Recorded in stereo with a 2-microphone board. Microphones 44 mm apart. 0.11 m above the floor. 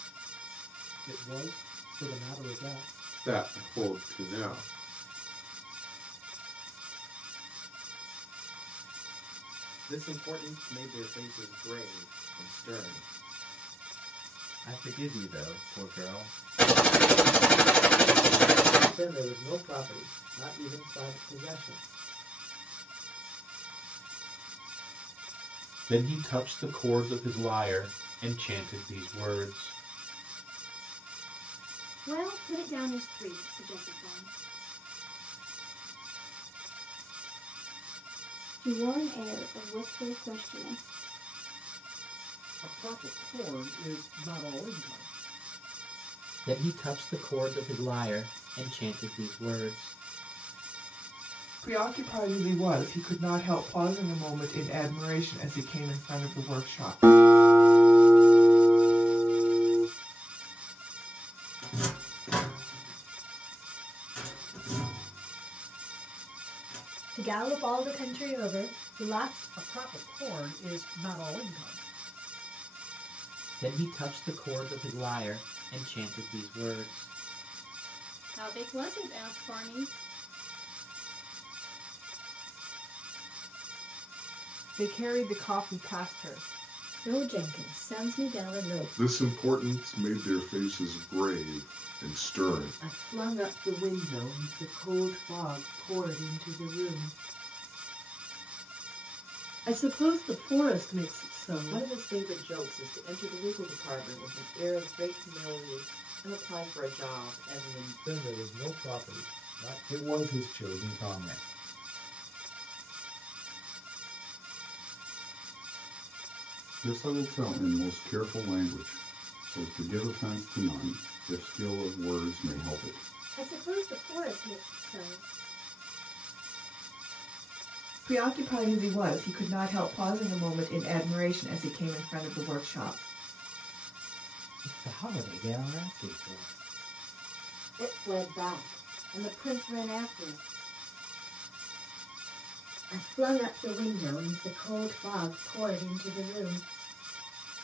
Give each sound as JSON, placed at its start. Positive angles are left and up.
{"t": 1.1, "sound": "a man speaking", "side_deg": -30, "distance_m": 1.8}
{"t": 3.2, "sound": "a man speaking", "side_deg": -20, "distance_m": 1.3}
{"t": 9.9, "sound": "a man speaking", "side_deg": 30, "distance_m": 1.5}
{"t": 14.6, "sound": "a man speaking", "side_deg": -10, "distance_m": 1.2}
{"t": 16.6, "sound": "typing on a keyboard", "side_deg": 25, "distance_m": 1.5}
{"t": 19.0, "sound": "a man speaking", "side_deg": -25, "distance_m": 1.2}
{"t": 25.9, "sound": "a man speaking", "side_deg": -35, "distance_m": 1.4}
{"t": 32.1, "sound": "a woman speaking", "side_deg": 40, "distance_m": 2.0}
{"t": 38.6, "sound": "a woman speaking", "side_deg": 35, "distance_m": 1.4}
{"t": 42.6, "sound": "a man speaking", "side_deg": -30, "distance_m": 1.7}
{"t": 46.5, "sound": "a man speaking", "side_deg": 5, "distance_m": 1.3}
{"t": 51.6, "sound": "a woman speaking", "side_deg": 55, "distance_m": 1.9}
{"t": 57.0, "sound": "a guitar", "side_deg": -65, "distance_m": 0.8}
{"t": 61.6, "sound": "a cupboard door", "side_deg": 20, "distance_m": 1.3}
{"t": 67.2, "sound": "a woman speaking", "side_deg": 10, "distance_m": 1.3}
{"t": 69.6, "sound": "a man speaking", "side_deg": -15, "distance_m": 1.1}
{"t": 73.6, "sound": "a man speaking", "side_deg": 10, "distance_m": 1.1}
{"t": 78.4, "sound": "a woman speaking", "side_deg": 15, "distance_m": 1.3}
{"t": 84.8, "sound": "a woman speaking", "side_deg": 0, "distance_m": 1.4}
{"t": 87.0, "sound": "a woman speaking", "side_deg": 25, "distance_m": 1.6}
{"t": 89.0, "sound": "a man speaking", "side_deg": 5, "distance_m": 1.1}
{"t": 92.8, "sound": "a woman speaking", "side_deg": -45, "distance_m": 1.4}
{"t": 99.7, "sound": "a woman speaking", "side_deg": 20, "distance_m": 1.6}
{"t": 101.7, "sound": "a woman speaking", "side_deg": -20, "distance_m": 1.1}
{"t": 108.0, "sound": "a man speaking", "side_deg": -35, "distance_m": 1.5}
{"t": 109.9, "sound": "a man speaking", "side_deg": 50, "distance_m": 2.0}
{"t": 116.8, "sound": "a man speaking", "side_deg": -25, "distance_m": 1.8}
{"t": 123.4, "sound": "a woman speaking", "side_deg": -20, "distance_m": 1.2}
{"t": 128.1, "sound": "a woman speaking", "side_deg": -25, "distance_m": 1.7}
{"t": 134.6, "sound": "a woman speaking", "side_deg": -35, "distance_m": 1.6}
{"t": 137.8, "sound": "a woman speaking", "side_deg": 40, "distance_m": 2.0}
{"t": 142.9, "sound": "a woman speaking", "side_deg": 5, "distance_m": 1.7}